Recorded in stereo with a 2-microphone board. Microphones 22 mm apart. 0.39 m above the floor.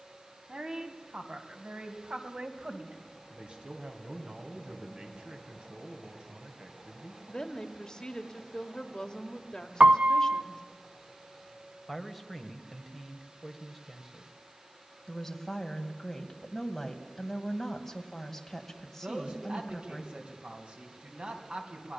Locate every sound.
0.5 s a woman speaking: 60° right (ahead or behind), 3 m; by 3.0 s 65° right (ahead or behind), 3 m
3.3 s a man speaking: 50° right (ahead or behind), 3 m
7.3 s a woman speaking: 35° left (ahead or behind), 1.8 m
9.8 s a piano: 80° right, 0.6 m
11.9 s a man speaking: centre (ahead or behind), 1.9 m
15.1 s a woman speaking: 15° left (ahead or behind), 2.5 m
19.0 s a man speaking: 70° right (ahead or behind), 3.5 m